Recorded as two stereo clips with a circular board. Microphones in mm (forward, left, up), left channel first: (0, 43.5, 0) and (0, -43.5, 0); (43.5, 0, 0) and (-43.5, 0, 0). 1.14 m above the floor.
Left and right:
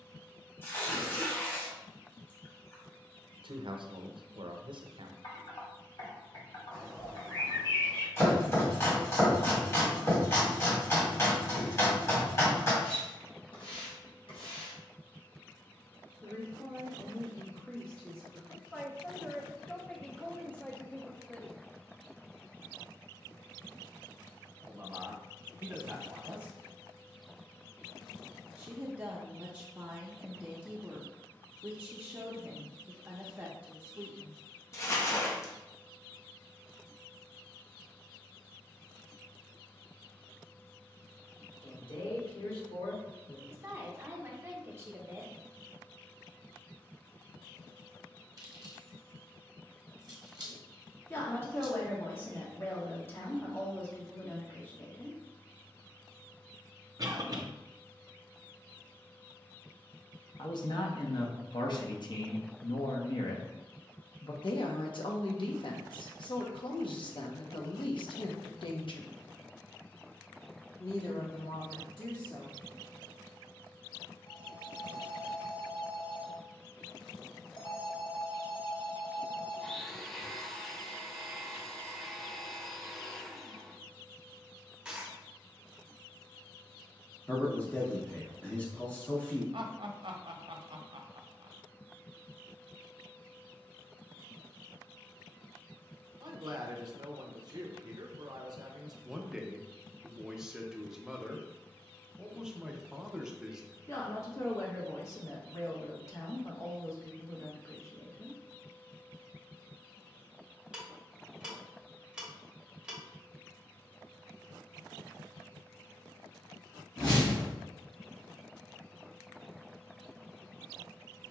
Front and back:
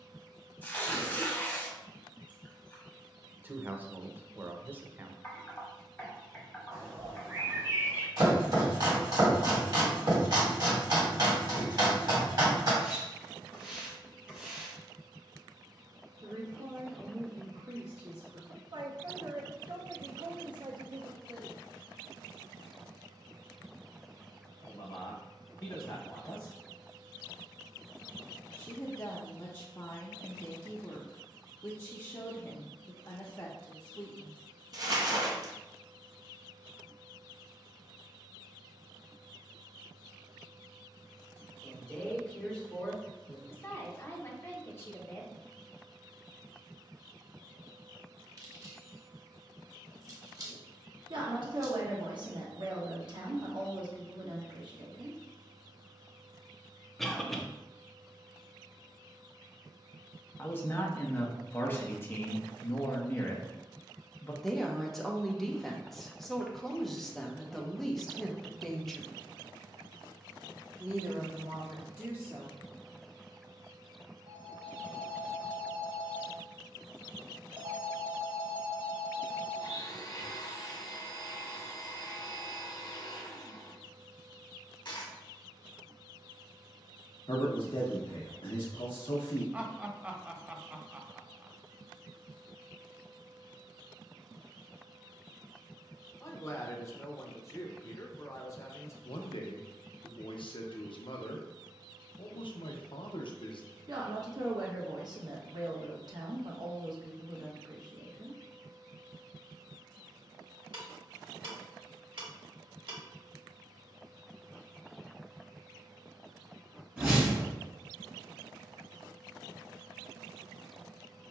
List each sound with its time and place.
0.6 s tearing paper: 50° left, 1.1 m
3.4 s a man speaking: 110° right, 0.5 m
5.2 s typing on a keyboard: 70° left, 1.5 m
6.7 s a bird: 125° left, 1.5 m
8.2 s chopping: 145° left, 1.9 m
12.8 s a splash: 105° left, 1.2 m
16.2 s a woman speaking: 150° left, 1.3 m
18.5 s a woman speaking: 165° left, 0.8 m
24.6 s a man speaking: 30° right, 1.0 m
28.6 s a woman speaking: 30° right, 0.6 m
34.7 s crumpling: 145° left, 0.7 m
41.6 s a man speaking: 80° left, 2.0 m
43.5 s a woman speaking: 45° right, 0.8 m
48.4 s keys jangling: 135° right, 0.9 m
51.1 s a woman speaking: 155° left, 1.2 m
57.0 s a cough: 85° right, 0.7 m
60.4 s a man speaking: 60° left, 0.8 m
64.4 s a woman speaking: 90° left, 0.7 m
70.8 s a woman speaking: 115° left, 1.9 m
74.3 s a phone ringing: 110° left, 1.2 m
79.6 s a blender: 5° left, 0.6 m
84.8 s a dropped coin: 10° right, 1.0 m
87.3 s a man speaking: 20° left, 0.7 m
89.5 s laughter: 105° right, 0.6 m
96.2 s a man speaking: 50° right, 0.5 m
99.0 s a man speaking: 10° right, 0.6 m
103.9 s a woman speaking: 145° left, 1.1 m
110.7 s ticking: 170° right, 1.4 m
117.0 s a whoosh: 110° left, 1.8 m